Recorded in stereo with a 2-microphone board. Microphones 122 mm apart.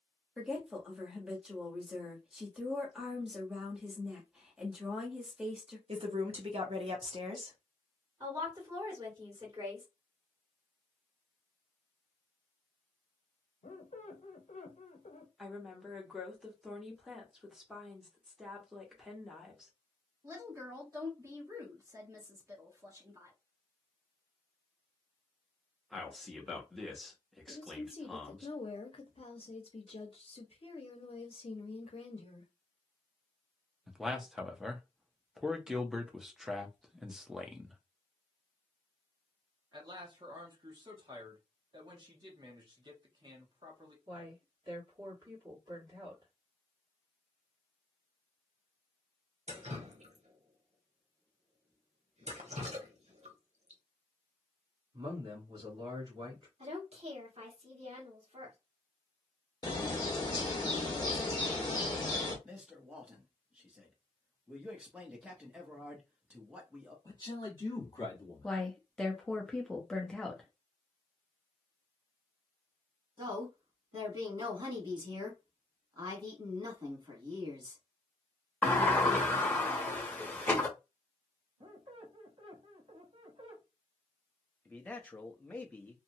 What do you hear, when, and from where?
0.4 s a woman speaking: 10° right (ahead or behind), 1.3 m
5.9 s a woman speaking: 55° right (ahead or behind), 0.9 m
8.2 s a woman speaking: 40° right (ahead or behind), 2 m
13.6 s a squeak: 70° left (ahead or behind), 0.8 m
15.4 s a woman speaking: 5° right (ahead or behind), 1.3 m
20.2 s a woman speaking: 25° right (ahead or behind), 1.0 m
25.9 s a man speaking: centre (ahead or behind), 0.9 m
27.5 s a woman speaking: 50° left (ahead or behind), 0.9 m
33.9 s a man speaking: 5° right (ahead or behind), 0.7 m
39.7 s a man speaking: 40° right (ahead or behind), 1.0 m
44.1 s a woman speaking: 35° right (ahead or behind), 1.7 m
49.5 s dripping: 65° right (ahead or behind), 0.8 m
54.9 s a man speaking: 45° right (ahead or behind), 1.9 m
56.6 s a woman speaking: 55° right (ahead or behind), 1.4 m
59.6 s a bird: 35° left (ahead or behind), 1.0 m
62.5 s a man speaking: 10° right (ahead or behind), 0.9 m
67.0 s a man speaking: 35° left (ahead or behind), 1.3 m
68.4 s a woman speaking: 5° left (ahead or behind), 0.7 m
73.2 s a woman speaking: 35° right (ahead or behind), 1.5 m
78.6 s a sliding door: 15° left (ahead or behind), 0.8 m
81.6 s a squeak: 50° right (ahead or behind), 0.8 m
84.7 s a man speaking: 15° left (ahead or behind), 0.6 m